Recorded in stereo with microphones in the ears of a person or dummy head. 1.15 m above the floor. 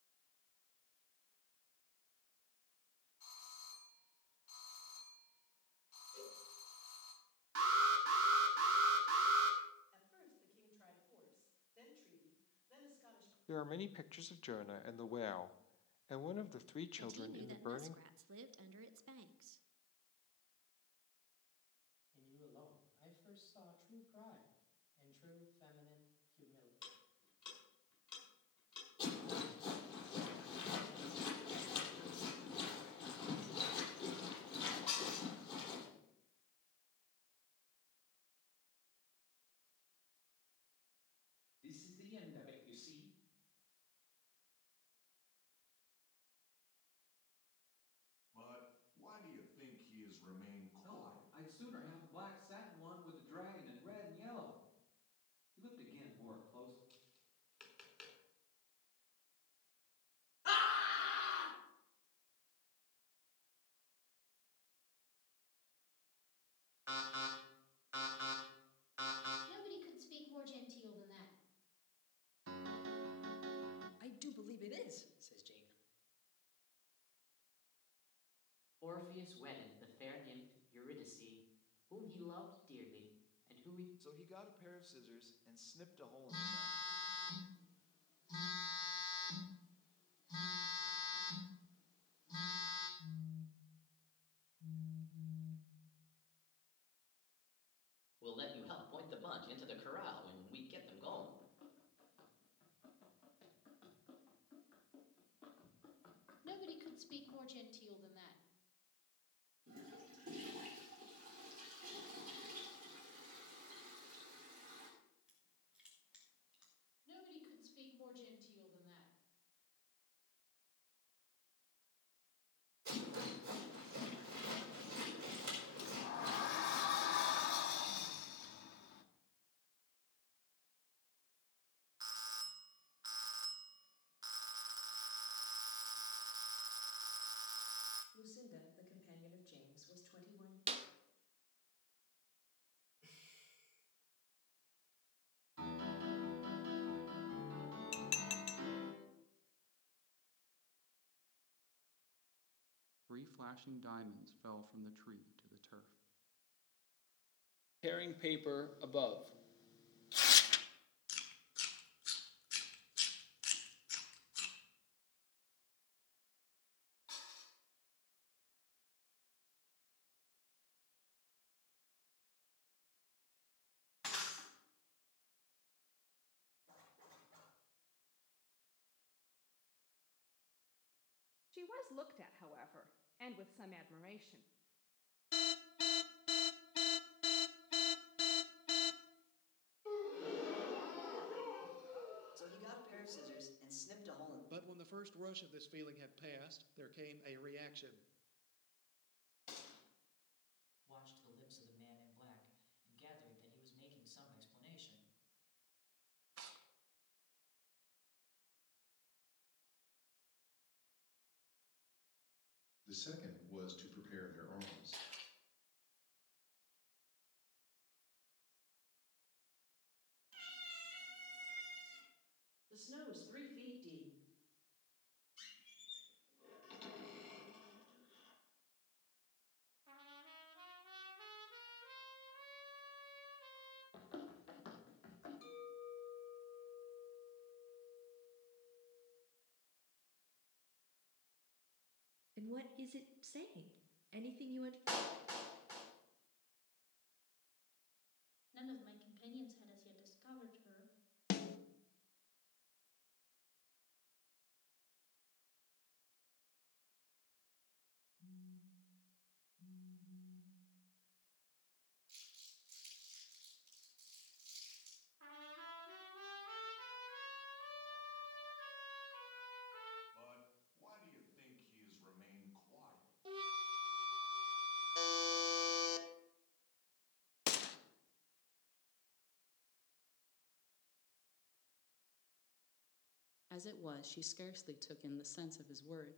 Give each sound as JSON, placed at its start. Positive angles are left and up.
{"t": 3.2, "sound": "a doorbell", "side_deg": 50, "distance_m": 6.0}
{"t": 6.1, "sound": "a cowbell", "side_deg": 65, "distance_m": 5.5}
{"t": 7.5, "sound": "an alarm", "side_deg": -80, "distance_m": 1.9}
{"t": 9.9, "sound": "a woman speaking", "side_deg": -10, "distance_m": 5.5}
{"t": 13.5, "sound": "a man speaking", "side_deg": 25, "distance_m": 0.6}
{"t": 17.0, "sound": "a woman speaking", "side_deg": -70, "distance_m": 0.7}
{"t": 22.1, "sound": "a man speaking", "side_deg": 30, "distance_m": 8.0}
{"t": 26.8, "sound": "ticking", "side_deg": 25, "distance_m": 6.0}
{"t": 29.0, "sound": "a rattle", "side_deg": 30, "distance_m": 6.5}
{"t": 34.9, "sound": "dishes clattering", "side_deg": 40, "distance_m": 6.5}
{"t": 41.6, "sound": "a man speaking", "side_deg": 60, "distance_m": 3.0}
{"t": 48.3, "sound": "a man speaking", "side_deg": 30, "distance_m": 8.5}
{"t": 50.8, "sound": "a man speaking", "side_deg": 5, "distance_m": 3.5}
{"t": 56.9, "sound": "tapping", "side_deg": 10, "distance_m": 4.0}
{"t": 60.5, "sound": "a scream", "side_deg": 65, "distance_m": 4.5}
{"t": 66.9, "sound": "an alarm", "side_deg": -15, "distance_m": 4.0}
{"t": 69.5, "sound": "a woman speaking", "side_deg": 55, "distance_m": 8.0}
{"t": 72.5, "sound": "a piano", "side_deg": -70, "distance_m": 0.6}
{"t": 74.0, "sound": "a man speaking", "side_deg": 70, "distance_m": 1.9}
{"t": 78.8, "sound": "a man speaking", "side_deg": 5, "distance_m": 3.0}
{"t": 84.0, "sound": "a man speaking", "side_deg": -5, "distance_m": 1.3}
{"t": 86.3, "sound": "a phone buzzing", "side_deg": 15, "distance_m": 3.0}
{"t": 93.0, "sound": "a phone buzzing", "side_deg": 65, "distance_m": 2.0}
{"t": 98.2, "sound": "a man speaking", "side_deg": 45, "distance_m": 4.0}
{"t": 101.4, "sound": "running footsteps", "side_deg": 45, "distance_m": 6.5}
{"t": 106.4, "sound": "a woman speaking", "side_deg": 50, "distance_m": 2.5}
{"t": 109.7, "sound": "a toilet flushing", "side_deg": -45, "distance_m": 2.5}
{"t": 115.3, "sound": "crushing", "side_deg": -10, "distance_m": 2.5}
{"t": 117.0, "sound": "a woman speaking", "side_deg": 60, "distance_m": 5.5}
{"t": 122.8, "sound": "a rattle", "side_deg": -55, "distance_m": 5.0}
{"t": 125.8, "sound": "a sliding door", "side_deg": 60, "distance_m": 1.2}
{"t": 132.0, "sound": "a doorbell", "side_deg": -20, "distance_m": 0.5}
{"t": 138.1, "sound": "a woman speaking", "side_deg": 50, "distance_m": 2.5}
{"t": 140.7, "sound": "a clap", "side_deg": -30, "distance_m": 0.8}
{"t": 143.0, "sound": "breathing", "side_deg": -15, "distance_m": 5.5}
{"t": 145.6, "sound": "a piano", "side_deg": -75, "distance_m": 3.5}
{"t": 147.9, "sound": "dishes clattering", "side_deg": 25, "distance_m": 0.5}
{"t": 153.1, "sound": "a man speaking", "side_deg": -80, "distance_m": 0.6}
{"t": 157.8, "sound": "tearing paper", "side_deg": 25, "distance_m": 0.5}
{"t": 161.1, "sound": "chewing", "side_deg": 55, "distance_m": 1.6}
{"t": 167.1, "sound": "dishes clattering", "side_deg": 30, "distance_m": 7.5}
{"t": 174.0, "sound": "breaking glass", "side_deg": -5, "distance_m": 3.5}
{"t": 176.7, "sound": "a zipper", "side_deg": -50, "distance_m": 5.0}
{"t": 181.5, "sound": "a woman speaking", "side_deg": 0, "distance_m": 0.7}
{"t": 185.3, "sound": "an alarm", "side_deg": 35, "distance_m": 0.8}
{"t": 189.8, "sound": "a gasp", "side_deg": 20, "distance_m": 4.0}
{"t": 192.4, "sound": "a man speaking", "side_deg": 70, "distance_m": 3.5}
{"t": 194.5, "sound": "a man speaking", "side_deg": -50, "distance_m": 0.6}
{"t": 199.5, "sound": "a gunshot", "side_deg": 50, "distance_m": 4.0}
{"t": 200.9, "sound": "a man speaking", "side_deg": 75, "distance_m": 5.5}
{"t": 206.4, "sound": "tearing paper", "side_deg": -80, "distance_m": 0.9}
{"t": 212.8, "sound": "a man speaking", "side_deg": 50, "distance_m": 7.0}
{"t": 214.6, "sound": "a camera shutter", "side_deg": -45, "distance_m": 4.0}
{"t": 220.3, "sound": "a cat meowing", "side_deg": -50, "distance_m": 3.0}
{"t": 222.7, "sound": "a woman speaking", "side_deg": -40, "distance_m": 4.0}
{"t": 225.4, "sound": "a squeak", "side_deg": 35, "distance_m": 7.5}
{"t": 229.9, "sound": "a trumpet", "side_deg": -20, "distance_m": 1.8}
{"t": 233.9, "sound": "running footsteps", "side_deg": 15, "distance_m": 2.0}
{"t": 235.4, "sound": "a clink", "side_deg": 65, "distance_m": 6.0}
{"t": 242.4, "sound": "a woman speaking", "side_deg": -50, "distance_m": 0.6}
{"t": 244.9, "sound": "a clap", "side_deg": -20, "distance_m": 3.5}
{"t": 248.5, "sound": "a woman speaking", "side_deg": 60, "distance_m": 3.0}
{"t": 251.3, "sound": "a snare drum", "side_deg": 40, "distance_m": 0.6}
{"t": 258.2, "sound": "a phone buzzing", "side_deg": 30, "distance_m": 8.0}
{"t": 262.1, "sound": "crumpling", "side_deg": -55, "distance_m": 5.0}
{"t": 265.2, "sound": "a trumpet", "side_deg": -70, "distance_m": 3.0}
{"t": 270.1, "sound": "a man speaking", "side_deg": 45, "distance_m": 6.0}
{"t": 273.2, "sound": "a flute", "side_deg": -20, "distance_m": 0.6}
{"t": 274.9, "sound": "a buzzer", "side_deg": 70, "distance_m": 1.4}
{"t": 277.5, "sound": "a gunshot", "side_deg": 45, "distance_m": 0.8}
{"t": 283.5, "sound": "a woman speaking", "side_deg": 15, "distance_m": 0.6}